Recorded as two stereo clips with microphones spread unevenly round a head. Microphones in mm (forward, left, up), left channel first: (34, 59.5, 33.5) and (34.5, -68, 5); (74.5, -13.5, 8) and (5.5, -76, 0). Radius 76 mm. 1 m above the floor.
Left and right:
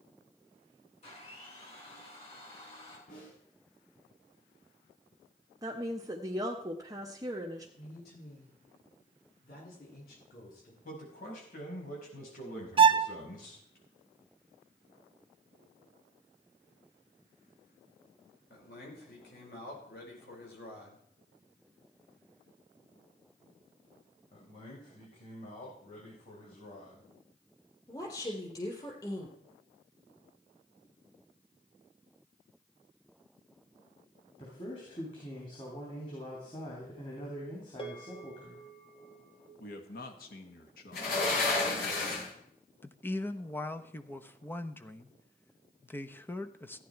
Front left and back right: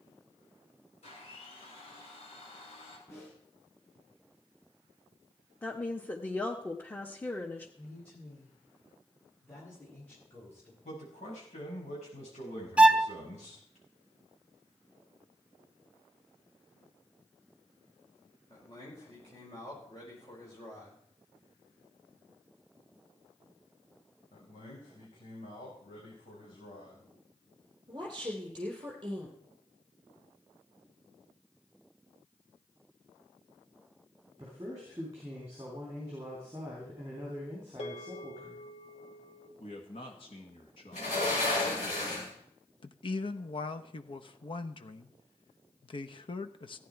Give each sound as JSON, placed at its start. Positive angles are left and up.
{"t": 1.0, "sound": "a blender", "azimuth_deg": 50, "distance_m": 6.0}
{"t": 3.1, "sound": "a snare drum", "azimuth_deg": 130, "distance_m": 7.5}
{"t": 5.6, "sound": "a woman speaking", "azimuth_deg": -30, "distance_m": 1.5}
{"t": 7.8, "sound": "a man speaking", "azimuth_deg": 125, "distance_m": 9.0}
{"t": 10.8, "sound": "a man speaking", "azimuth_deg": 80, "distance_m": 5.5}
{"t": 12.8, "sound": "a violin", "azimuth_deg": -65, "distance_m": 0.8}
{"t": 18.5, "sound": "a man speaking", "azimuth_deg": 110, "distance_m": 5.0}
{"t": 24.3, "sound": "a man speaking", "azimuth_deg": 55, "distance_m": 4.5}
{"t": 27.9, "sound": "a woman speaking", "azimuth_deg": 160, "distance_m": 4.0}
{"t": 34.4, "sound": "a man speaking", "azimuth_deg": 150, "distance_m": 3.0}
{"t": 37.8, "sound": "a bell", "azimuth_deg": 35, "distance_m": 2.0}
{"t": 39.6, "sound": "a man speaking", "azimuth_deg": 90, "distance_m": 1.8}
{"t": 40.9, "sound": "a sliding door", "azimuth_deg": 85, "distance_m": 5.5}
{"t": 42.8, "sound": "a man speaking", "azimuth_deg": 10, "distance_m": 1.0}